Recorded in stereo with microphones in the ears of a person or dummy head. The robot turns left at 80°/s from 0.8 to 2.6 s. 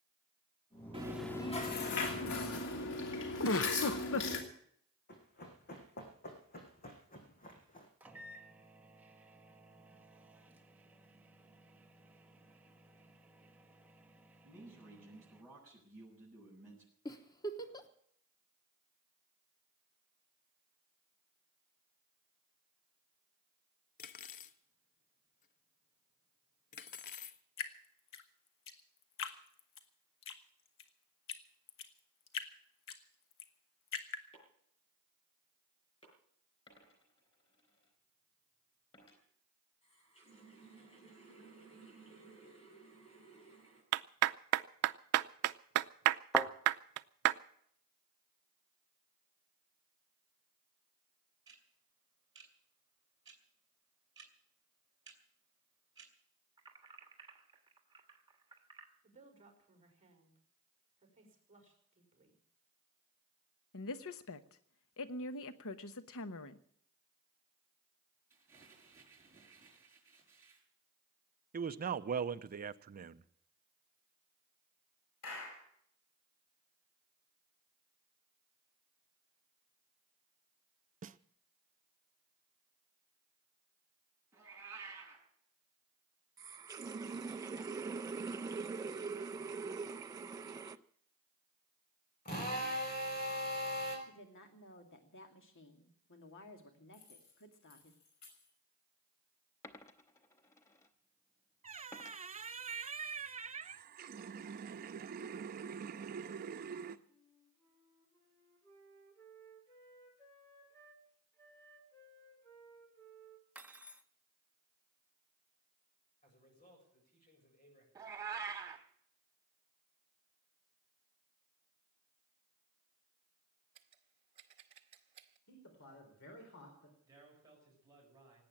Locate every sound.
0.9 s chewing: 155° right, 2.5 m; by 4.4 s 70° left, 2.5 m
3.4 s a giggle: 65° left (ahead or behind), 0.9 m
5.1 s running footsteps: 55° left (ahead or behind), 4.5 m; by 7.9 s 40° left (ahead or behind), 3.5 m
8.0 s a microwave: 5° right (ahead or behind), 1.7 m
14.4 s a man speaking: centre (ahead or behind), 7 m
17.1 s a giggle: 20° left (ahead or behind), 0.9 m
24.0 s cutlery clinking: 45° left (ahead or behind), 0.8 m
27.6 s dripping: 75° left (ahead or behind), 1.3 m
34.3 s chopping: 25° left (ahead or behind), 6 m
36.7 s a dropped coin: 30° left (ahead or behind), 3.5 m
39.8 s a running tap: 25° left (ahead or behind), 7 m
43.9 s a clap: 65° right (ahead or behind), 0.5 m
46.3 s a thud: centre (ahead or behind), 0.6 m
51.5 s ticking: 20° right (ahead or behind), 2.5 m
56.6 s keys jangling: 20° right (ahead or behind), 2.5 m
59.0 s a woman speaking: 30° right (ahead or behind), 4.5 m
63.7 s a woman speaking: 80° left, 1.1 m
68.3 s crumpling: 10° right (ahead or behind), 6.5 m
71.5 s a man speaking: 40° right (ahead or behind), 0.7 m
75.2 s a clap: 85° left, 5 m
81.0 s a snare drum: 35° right (ahead or behind), 0.5 m
84.3 s a cat meowing: 15° right (ahead or behind), 6 m
86.4 s a running tap: 25° right (ahead or behind), 0.6 m
92.2 s a drill: 40° left (ahead or behind), 5 m
94.1 s a woman speaking: 70° left (ahead or behind), 2.5 m
96.9 s keys jangling: 85° left, 5.5 m
99.6 s a dropped coin: 15° left (ahead or behind), 0.7 m
101.6 s a squeak: 30° right (ahead or behind), 0.6 m
103.6 s a running tap: 50° right (ahead or behind), 0.7 m
107.1 s a flute: 15° left (ahead or behind), 4 m
113.5 s cutlery clinking: 10° right (ahead or behind), 0.7 m
116.2 s a man speaking: 40° left (ahead or behind), 7.5 m
118.0 s a cat meowing: 20° right (ahead or behind), 1.1 m
123.8 s scissors: 35° right (ahead or behind), 0.8 m
125.5 s a man speaking: 80° left, 4 m
127.0 s a man speaking: 15° right (ahead or behind), 5.5 m